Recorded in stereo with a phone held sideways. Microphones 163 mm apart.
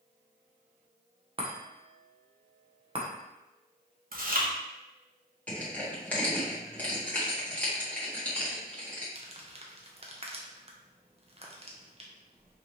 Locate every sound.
1.4 s a chime: 35° right (ahead or behind), 1.0 m
4.1 s chewing: 70° right (ahead or behind), 0.9 m
5.5 s crushing: 10° left (ahead or behind), 1.4 m
9.2 s crumpling: 40° right (ahead or behind), 0.8 m